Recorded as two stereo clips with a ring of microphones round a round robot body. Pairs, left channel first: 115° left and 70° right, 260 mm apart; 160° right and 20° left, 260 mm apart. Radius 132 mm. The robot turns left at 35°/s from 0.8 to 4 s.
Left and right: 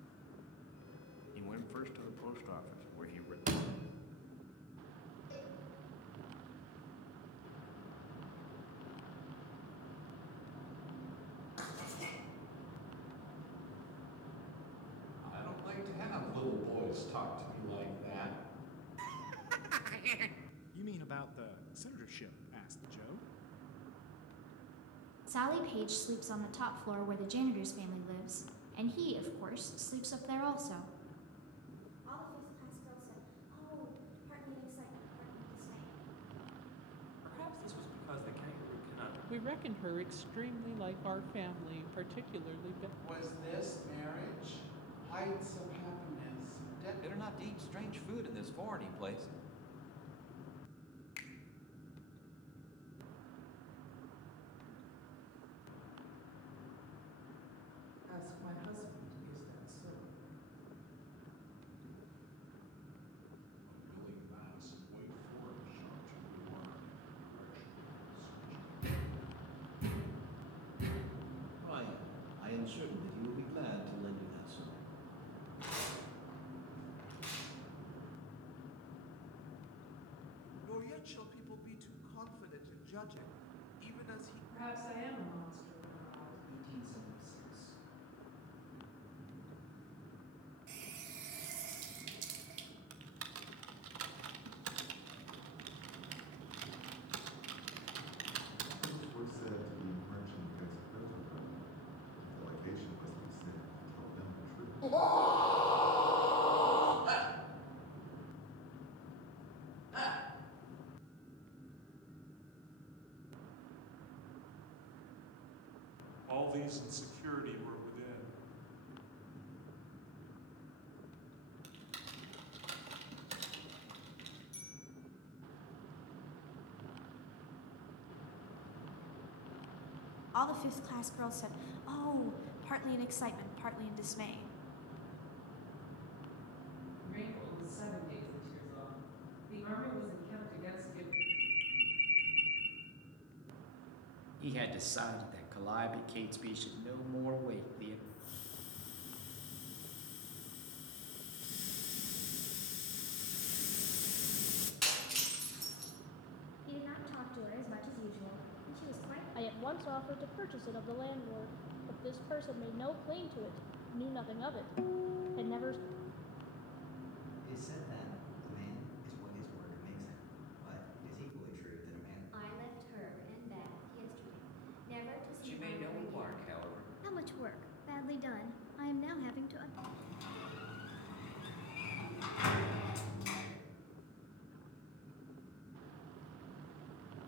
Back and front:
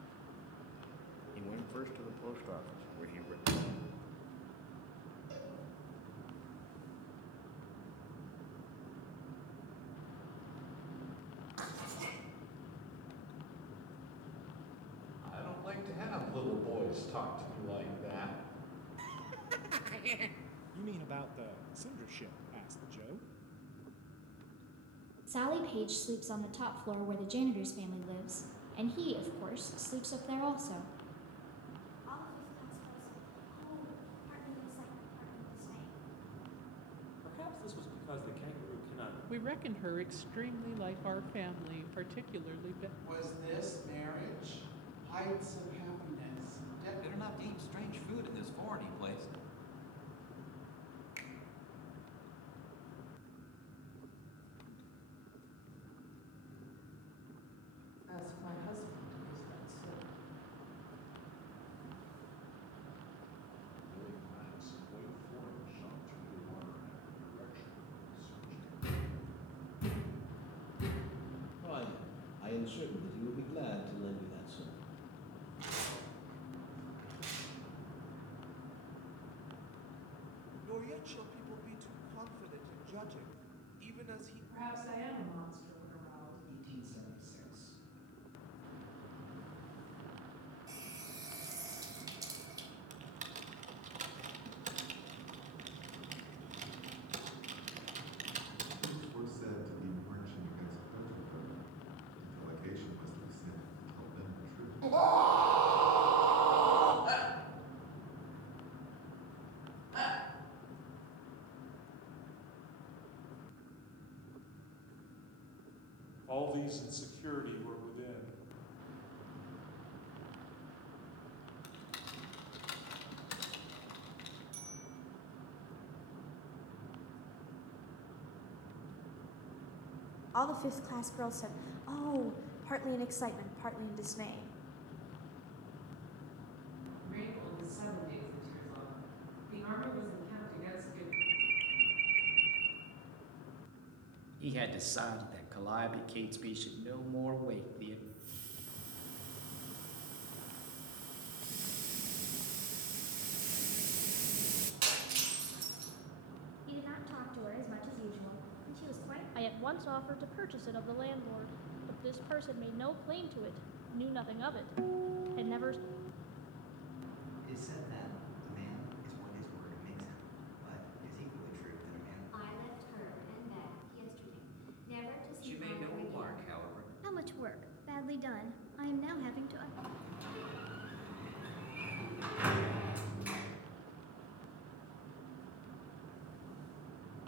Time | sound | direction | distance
1.4 | a man speaking | 145° left | 1.2 m
3.5 | a door slam | 5° right | 1.8 m
5.3 | a cowbell | 55° left | 7 m
11.6 | writing | 45° left | 9 m
15.2 | a man speaking | 65° right | 3.5 m
19.0 | laughter | 45° right | 0.8 m
20.7 | a man speaking | 85° left | 0.7 m
25.3 | a woman speaking | 45° right | 1.1 m
32.0 | a woman speaking | 140° right | 4 m
37.2 | a man speaking | 85° right | 3 m
39.3 | a woman speaking | 20° right | 0.6 m
43.0 | a woman speaking | 25° left | 7 m
47.0 | a man speaking | 155° right | 1.8 m
51.2 | a finger snap | 105° left | 1.9 m
58.1 | a woman speaking | 115° right | 4 m
63.7 | a man speaking | 80° right | 3 m
68.8 | a thud | 125° right | 4 m
71.6 | a man speaking | 95° right | 1.5 m
75.6 | tearing paper | 30° left | 6.5 m
80.7 | a woman speaking | 80° left | 1.5 m
84.5 | a woman speaking | 35° left | 9 m
86.5 | a man speaking | 10° left | 6 m
90.7 | a running tap | 55° right | 1.8 m
92.9 | typing on a keyboard | 40° right | 1.4 m
98.8 | a man speaking | 35° left | 8 m
104.8 | a scream | 40° left | 1.3 m
107.0 | a shout | 100° right | 4 m
109.9 | a shout | 20° left | 8.5 m
116.3 | a man speaking | 85° right | 2.5 m
121.6 | typing on a keyboard | 135° right | 1.9 m
124.5 | a bicycle bell | 35° left | 8.5 m
130.3 | a woman speaking | 125° left | 1.2 m
137.0 | a woman speaking | 45° left | 7.5 m
141.1 | an alarm | 40° left | 1.4 m
144.4 | a man speaking | 20° right | 1.8 m
148.1 | a hiss | 75° left | 1.2 m
154.8 | breaking glass | 25° left | 5 m
156.7 | a woman speaking | 60° left | 1.4 m
159.3 | a woman speaking | 40° left | 0.5 m
164.8 | a guitar | 60° left | 0.6 m
167.4 | a man speaking | 35° left | 6.5 m
172.3 | a woman speaking | 120° right | 5 m
175.4 | a man speaking | 55° left | 4 m
177.0 | a woman speaking | 65° left | 1.0 m
179.8 | a sliding door | 105° left | 1.4 m